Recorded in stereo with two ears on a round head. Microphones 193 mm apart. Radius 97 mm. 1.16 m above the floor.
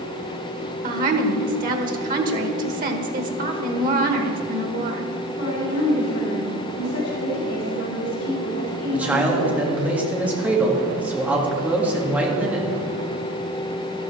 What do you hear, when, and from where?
0.8 s a woman speaking: 40° right (ahead or behind), 1.1 m
5.4 s a woman speaking: 80° left, 4 m
8.9 s a man speaking: 10° right (ahead or behind), 2.5 m